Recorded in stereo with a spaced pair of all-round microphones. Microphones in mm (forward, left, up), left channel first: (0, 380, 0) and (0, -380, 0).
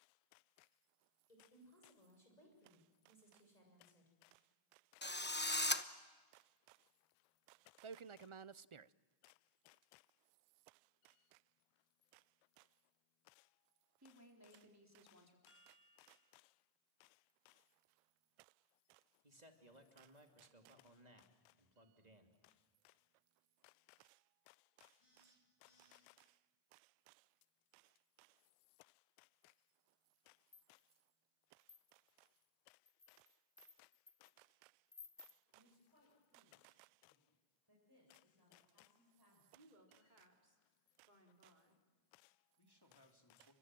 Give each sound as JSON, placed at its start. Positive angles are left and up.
{"t": 1.3, "sound": "a woman speaking", "side_deg": 65, "distance_m": 7.0}
{"t": 5.0, "sound": "a drill", "side_deg": 15, "distance_m": 1.0}
{"t": 7.8, "sound": "a man speaking", "side_deg": -45, "distance_m": 0.6}
{"t": 14.0, "sound": "a woman speaking", "side_deg": -20, "distance_m": 4.0}
{"t": 15.5, "sound": "a chime", "side_deg": -45, "distance_m": 2.0}
{"t": 19.2, "sound": "a man speaking", "side_deg": -60, "distance_m": 3.0}
{"t": 25.0, "sound": "a phone buzzing", "side_deg": 40, "distance_m": 4.5}
{"t": 30.5, "sound": "a rattle", "side_deg": 25, "distance_m": 1.2}
{"t": 35.5, "sound": "a woman speaking", "side_deg": -30, "distance_m": 6.0}
{"t": 39.5, "sound": "a woman speaking", "side_deg": -80, "distance_m": 4.5}
{"t": 42.6, "sound": "a man speaking", "side_deg": 30, "distance_m": 3.5}